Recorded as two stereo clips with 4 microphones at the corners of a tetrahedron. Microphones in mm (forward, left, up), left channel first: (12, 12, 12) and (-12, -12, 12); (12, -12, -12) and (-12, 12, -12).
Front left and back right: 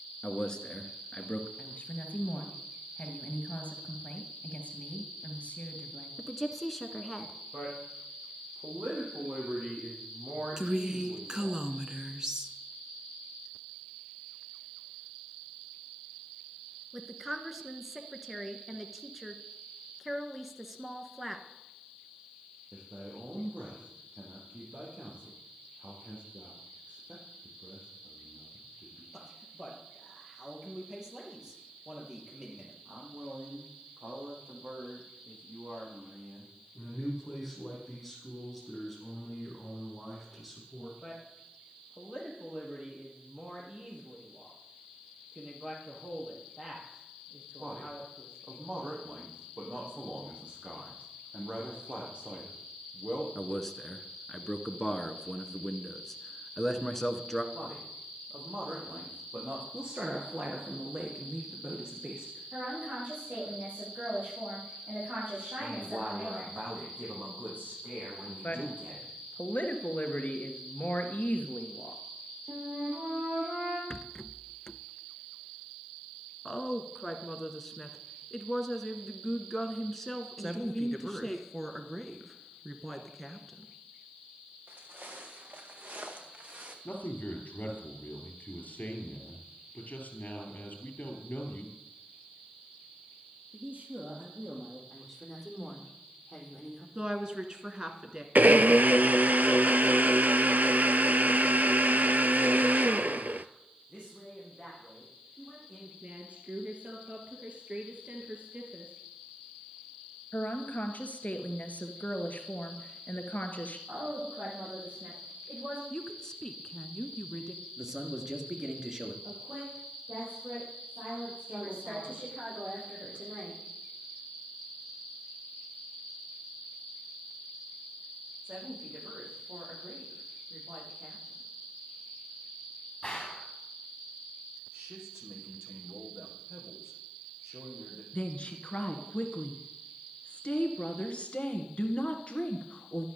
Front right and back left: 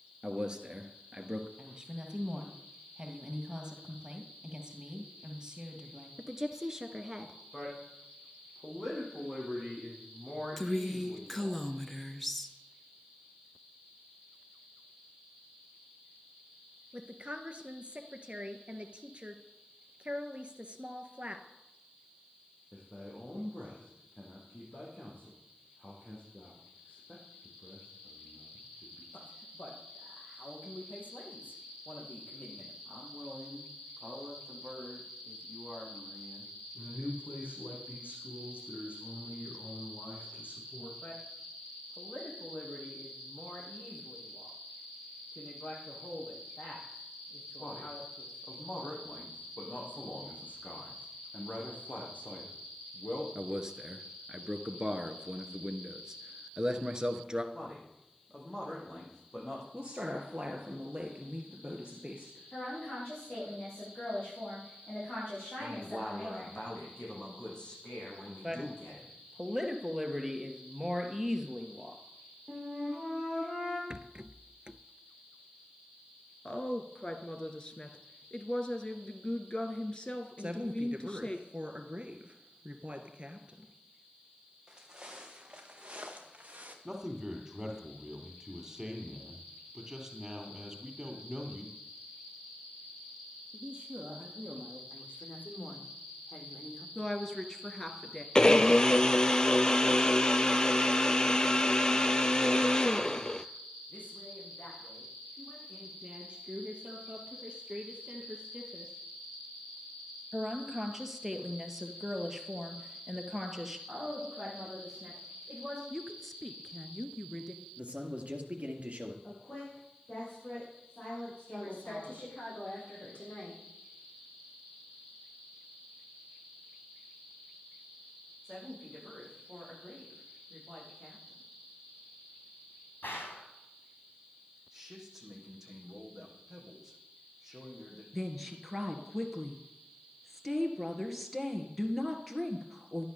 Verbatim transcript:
I was there. I broke. I wish for nothing more. Have you any cause of complaint against me or Monsieur D'Herblay? But the gypsy shook her head. But political liberty is more Three kilometers. With the congressman's secretary and the teacher, Carol leased a small flat. If thy own breast cannot keep thy counsel, how canst thou expect the breast of another to be? But, but uh, how can we pay slaves? One of the committeemen. I'm willing. Call it the bird if you are, Maria. In a new place like these schools, there is only your own life to support. But political liberty is more easily lost. To neglect to hold it back is to allow it to... Of moderate length, but not so long as the skies, and rather flat-sided. Well... I was there. I broke a bar of one of the windows. I let myself drop... Body. Of moderate length, but not... We'll start our flyer from the lake and leave the boat as a base. Her unconscious stateliness of girlish form and the conscious shyness of a woman. About it, give them a good scare when we but do get it. Political liberty is more easily lost. Oh, cried Mother de Smet. It was as if the good God himself Seven feet of earth for a grave, replied the captain. Nothing very dreadful, really, to a sane man, but just now, as we don't know you... To be sure, I will, my lord. I wish for nothing more. Have you any... Though I was rich for half a decade. This way and that way. She went in. Madge drew herself up to her straightest and her stiffest. Her unconscious stateliness of girlish form and the conscious... Oh, cried Mother de Smet. It was... You can speak, can you, you ridiculous... The sun was just beginning to show it. A quick, desperate, silent struggle. We'll start to Chicago after her tonight. Seven feet of earth for a grave, replied the captain. Schists may contain rolled out pebbles, showing their... Then she cried quickly, "Stay, brother, stay. Do not drink, or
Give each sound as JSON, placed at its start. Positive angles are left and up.
{"t": 0.2, "sound": "a man speaking", "azimuth_deg": 100, "distance_m": 1.7}
{"t": 1.6, "sound": "a woman speaking", "azimuth_deg": 75, "distance_m": 2.5}
{"t": 6.2, "sound": "a woman speaking", "azimuth_deg": 125, "distance_m": 1.2}
{"t": 7.5, "sound": "a man speaking", "azimuth_deg": -125, "distance_m": 5.0}
{"t": 10.6, "sound": "a woman speaking", "azimuth_deg": -130, "distance_m": 1.1}
{"t": 16.9, "sound": "a woman speaking", "azimuth_deg": 145, "distance_m": 1.4}
{"t": 22.7, "sound": "a man speaking", "azimuth_deg": -95, "distance_m": 4.0}
{"t": 29.1, "sound": "a man speaking", "azimuth_deg": -65, "distance_m": 3.5}
{"t": 32.9, "sound": "a man speaking", "azimuth_deg": -125, "distance_m": 6.0}
{"t": 36.8, "sound": "a man speaking", "azimuth_deg": -50, "distance_m": 5.5}
{"t": 41.0, "sound": "a man speaking", "azimuth_deg": -70, "distance_m": 3.0}
{"t": 47.6, "sound": "a man speaking", "azimuth_deg": -80, "distance_m": 4.5}
{"t": 53.4, "sound": "a man speaking", "azimuth_deg": 115, "distance_m": 1.1}
{"t": 57.5, "sound": "a man speaking", "azimuth_deg": -115, "distance_m": 5.0}
{"t": 59.7, "sound": "a woman speaking", "azimuth_deg": -170, "distance_m": 1.9}
{"t": 62.5, "sound": "a woman speaking", "azimuth_deg": -100, "distance_m": 9.0}
{"t": 65.6, "sound": "a man speaking", "azimuth_deg": -105, "distance_m": 6.5}
{"t": 68.4, "sound": "a man speaking", "azimuth_deg": 60, "distance_m": 1.7}
{"t": 72.5, "sound": "a flute", "azimuth_deg": -130, "distance_m": 6.5}
{"t": 73.9, "sound": "a rattle", "azimuth_deg": 100, "distance_m": 0.5}
{"t": 76.5, "sound": "a woman speaking", "azimuth_deg": -30, "distance_m": 1.4}
{"t": 80.4, "sound": "a woman speaking", "azimuth_deg": 135, "distance_m": 1.2}
{"t": 84.7, "sound": "footsteps", "azimuth_deg": -155, "distance_m": 3.5}
{"t": 86.8, "sound": "a man speaking", "azimuth_deg": 65, "distance_m": 2.5}
{"t": 93.5, "sound": "a man speaking", "azimuth_deg": -170, "distance_m": 3.5}
{"t": 94.9, "sound": "a woman speaking", "azimuth_deg": -50, "distance_m": 4.0}
{"t": 97.0, "sound": "a woman speaking", "azimuth_deg": -115, "distance_m": 1.7}
{"t": 98.3, "sound": "a blender", "azimuth_deg": -110, "distance_m": 0.5}
{"t": 103.9, "sound": "a man speaking", "azimuth_deg": -80, "distance_m": 5.5}
{"t": 106.0, "sound": "a woman speaking", "azimuth_deg": -170, "distance_m": 2.5}
{"t": 110.3, "sound": "a woman speaking", "azimuth_deg": 60, "distance_m": 1.6}
{"t": 113.9, "sound": "a woman speaking", "azimuth_deg": -145, "distance_m": 7.5}
{"t": 115.9, "sound": "a woman speaking", "azimuth_deg": 45, "distance_m": 1.1}
{"t": 117.8, "sound": "a man speaking", "azimuth_deg": 155, "distance_m": 2.0}
{"t": 119.2, "sound": "a woman speaking", "azimuth_deg": -100, "distance_m": 7.0}
{"t": 121.5, "sound": "a woman speaking", "azimuth_deg": -95, "distance_m": 6.5}
{"t": 128.4, "sound": "a woman speaking", "azimuth_deg": -115, "distance_m": 7.0}
{"t": 133.0, "sound": "a gunshot", "azimuth_deg": -30, "distance_m": 3.0}
{"t": 134.7, "sound": "a man speaking", "azimuth_deg": -145, "distance_m": 4.0}
{"t": 138.1, "sound": "a woman speaking", "azimuth_deg": 45, "distance_m": 1.6}